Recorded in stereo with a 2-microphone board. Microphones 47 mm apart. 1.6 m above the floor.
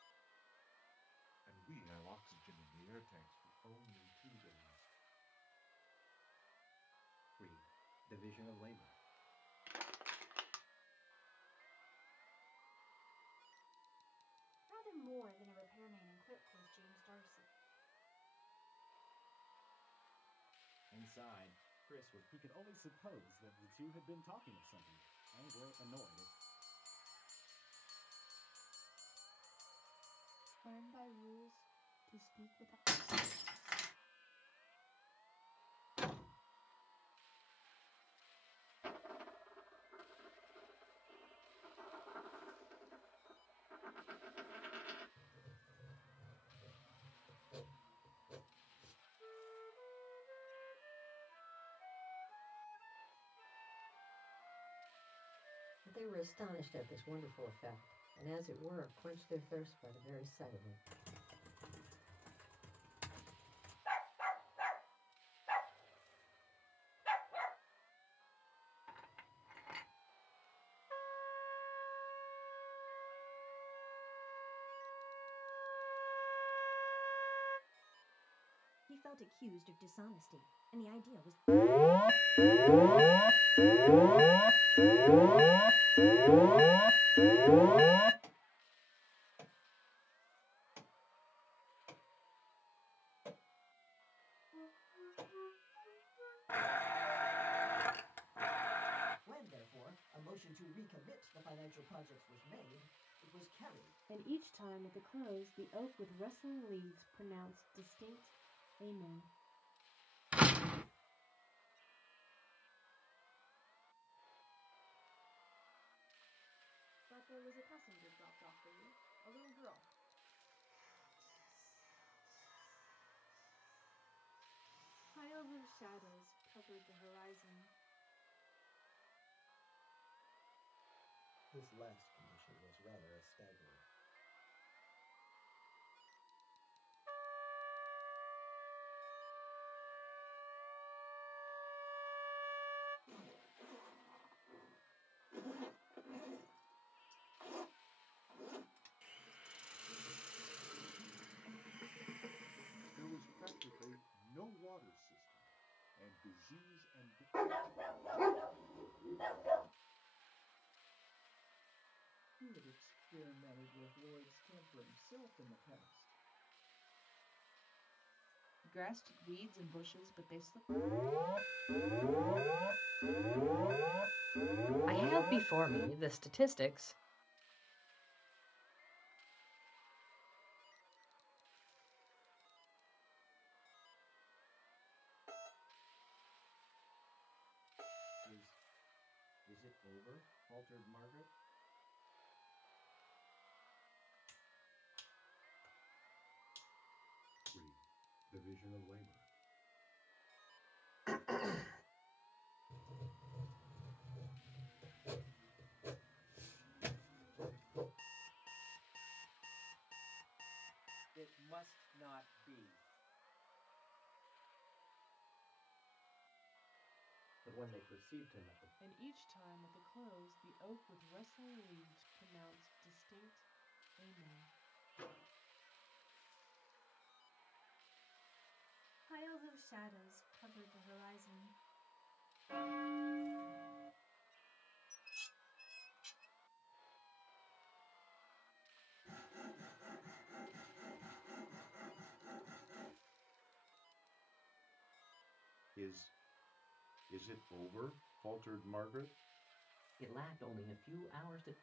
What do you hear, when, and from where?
1.5 s a man speaking: 60° left (ahead or behind), 1.0 m; by 4.9 s 55° right (ahead or behind), 1.9 m
7.4 s a man speaking: 40° left (ahead or behind), 0.8 m
9.7 s crushing: 45° right (ahead or behind), 0.7 m
14.7 s a woman speaking: 25° right (ahead or behind), 1.7 m
20.9 s a man speaking: 35° left (ahead or behind), 0.9 m
22.3 s a man speaking: 50° right (ahead or behind), 0.7 m
25.3 s a bell: 20° right (ahead or behind), 2 m
30.6 s a woman speaking: 75° right (ahead or behind), 1.7 m
32.9 s breaking glass: 15° right (ahead or behind), 1.5 m
36.0 s a door slam: 20° right (ahead or behind), 1.4 m
38.8 s a dropped coin: 30° right (ahead or behind), 1.7 m
45.2 s writing: 20° right (ahead or behind), 0.8 m
49.2 s a flute: 20° left (ahead or behind), 0.8 m
55.9 s a woman speaking: 30° right (ahead or behind), 1.7 m
60.9 s typing on a keyboard: 35° right (ahead or behind), 1.9 m
63.9 s a dog barking: 30° left (ahead or behind), 1.5 m
68.9 s a clink: 20° right (ahead or behind), 1.6 m
70.9 s a trumpet: 65° left (ahead or behind), 0.5 m
78.9 s a woman speaking: 10° right (ahead or behind), 0.6 m
81.5 s an alarm: 35° left (ahead or behind), 0.6 m
88.2 s an alarm: 60° right (ahead or behind), 1.9 m
94.5 s a flute: 80° left, 0.7 m
96.5 s a blender: 50° left (ahead or behind), 0.5 m
99.3 s a man speaking: 30° right (ahead or behind), 2 m
104.1 s a woman speaking: 60° right (ahead or behind), 0.6 m
110.3 s a door slam: 30° right (ahead or behind), 0.5 m
117.1 s a woman speaking: 45° right (ahead or behind), 1.0 m
120.7 s whispering: 35° right (ahead or behind), 1.8 m
125.1 s a woman speaking: 35° left (ahead or behind), 0.8 m
131.5 s a man speaking: 60° left (ahead or behind), 1.2 m
137.1 s a trumpet: 60° right (ahead or behind), 0.6 m
143.1 s a zipper: 45° right (ahead or behind), 1.7 m
149.0 s a hiss: 20° right (ahead or behind), 0.5 m
153.0 s a man speaking: 45° left (ahead or behind), 0.6 m
157.3 s a dog barking: 20° left (ahead or behind), 1.2 m
162.4 s a woman speaking: 45° right (ahead or behind), 1.4 m
168.6 s a woman speaking: 15° left (ahead or behind), 0.8 m
170.7 s an alarm: 30° right (ahead or behind), 2 m
174.9 s a man speaking: 10° left (ahead or behind), 0.6 m
185.3 s a doorbell: 80° right, 0.8 m
188.2 s a man speaking: 75° right (ahead or behind), 1.5 m
194.3 s a finger snap: 60° right (ahead or behind), 1.8 m
197.5 s a man speaking: 35° right (ahead or behind), 1.5 m
201.1 s throat clearing: 5° left (ahead or behind), 1.0 m
202.7 s writing: 55° right (ahead or behind), 1.3 m
208.0 s an alarm clock: 25° left (ahead or behind), 1.0 m
211.2 s a woman speaking: 40° right (ahead or behind), 1.5 m
217.4 s a man speaking: 35° right (ahead or behind), 1.5 m
218.8 s a woman speaking: centre (ahead or behind), 0.7 m
225.0 s a microwave: 35° left (ahead or behind), 0.6 m
229.1 s a woman speaking: 70° right (ahead or behind), 1.6 m
232.5 s a bell: 50° right (ahead or behind), 0.7 m
234.9 s dishes clattering: 15° right (ahead or behind), 0.7 m
239.1 s sawing: 60° right (ahead or behind), 2 m
245.8 s a man speaking: 55° right (ahead or behind), 0.8 m
250.0 s a man speaking: 5° right (ahead or behind), 1.0 m